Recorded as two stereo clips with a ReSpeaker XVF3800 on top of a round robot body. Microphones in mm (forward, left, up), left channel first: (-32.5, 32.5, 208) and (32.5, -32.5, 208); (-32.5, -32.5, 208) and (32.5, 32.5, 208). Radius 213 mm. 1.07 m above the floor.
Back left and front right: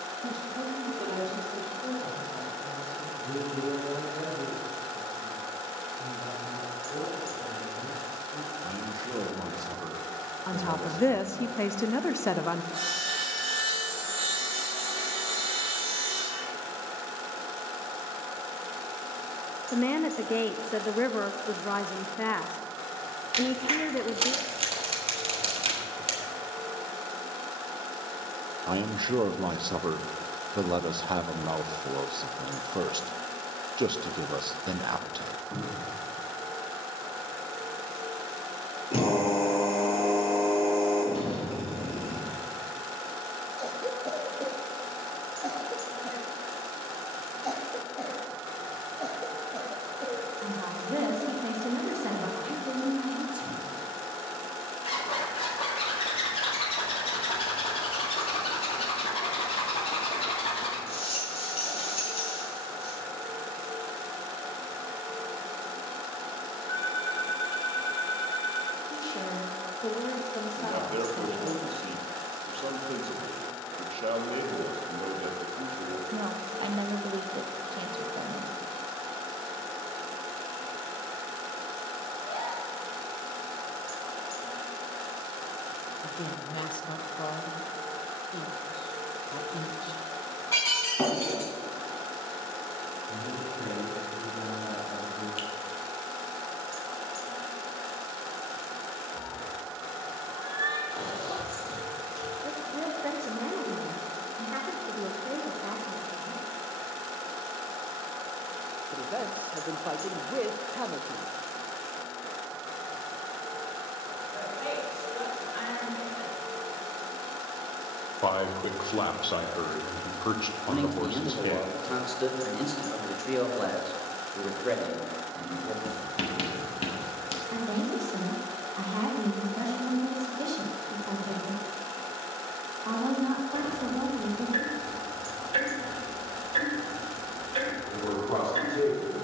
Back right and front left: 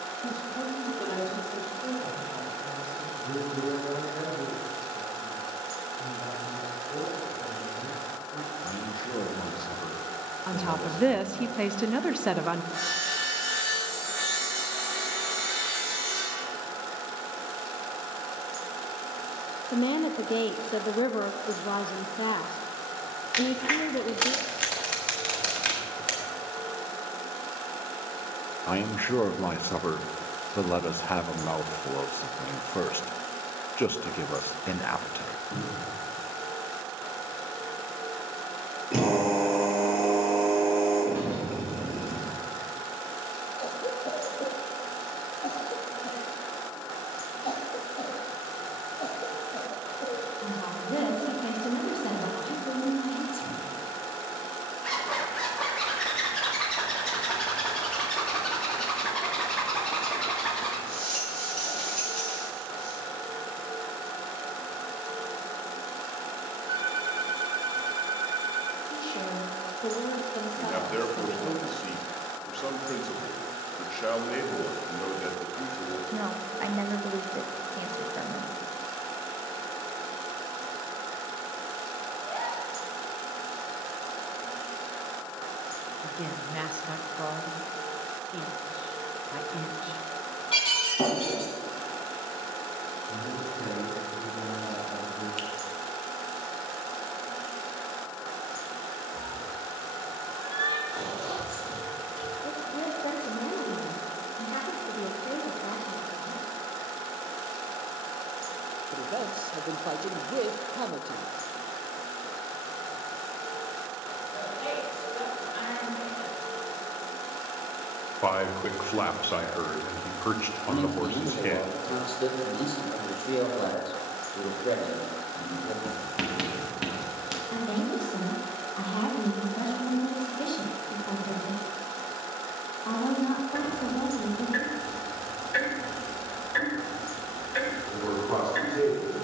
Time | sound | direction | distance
0.2 | a woman speaking | 65° right | 2.5 m
1.8 | a woman speaking | 120° left | 2.5 m
3.2 | a man speaking | 160° left | 5 m
8.6 | a man speaking | 95° right | 1.2 m
10.5 | a woman speaking | 115° left | 0.7 m
12.7 | sawing | 50° right | 1.0 m
19.7 | a woman speaking | 160° right | 0.6 m
23.3 | a crack | 55° right | 1.3 m
28.7 | a man speaking | 70° right | 0.6 m
35.5 | a cupboard door | 145° right | 2.5 m
38.9 | a drill | 130° left | 4 m
41.1 | a door slam | 115° left | 1.7 m
43.6 | a cough | 130° right | 1.1 m
50.4 | a woman speaking | 105° right | 2 m
52.4 | a woman speaking | 120° right | 1.7 m
54.8 | a zipper | 145° left | 2.5 m
60.9 | a rattle | 145° left | 4 m
66.7 | a phone ringing | 95° left | 1.2 m
68.9 | a woman speaking | 175° right | 1.3 m
70.5 | a man speaking | 50° right | 1.1 m
76.1 | a woman speaking | 15° right | 0.9 m
82.2 | a gasp | 150° left | 1.6 m
86.0 | a woman speaking | 120° left | 1.1 m
90.5 | breaking glass | 160° right | 2 m
93.1 | a man speaking | 165° left | 3 m
95.4 | a finger snap | 140° left | 1.4 m
99.2 | a cat meowing | 10° left | 0.6 m
100.9 | footsteps | 100° left | 3 m
102.4 | a woman speaking | 110° right | 1.0 m
108.9 | a man speaking | 25° left | 0.6 m
114.3 | a woman speaking | 160° right | 3.5 m
118.2 | a man speaking | 160° left | 1.0 m
120.7 | a man speaking | 135° right | 1.9 m
125.8 | writing | 130° left | 0.8 m
127.5 | a woman speaking | 95° right | 1.9 m
133.5 | ticking | 75° right | 1.4 m
137.9 | a man speaking | 130° left | 4 m